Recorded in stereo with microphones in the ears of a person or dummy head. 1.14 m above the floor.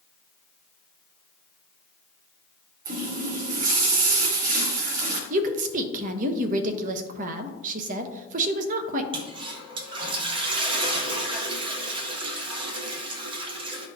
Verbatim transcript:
You can speak, can you, you ridiculous crab, she said, for she was not quite...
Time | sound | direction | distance
2.9 | a running tap | 50° right (ahead or behind) | 1.4 m
5.3 | a woman speaking | 45° right (ahead or behind) | 0.8 m
9.1 | a toilet flushing | 25° right (ahead or behind) | 0.8 m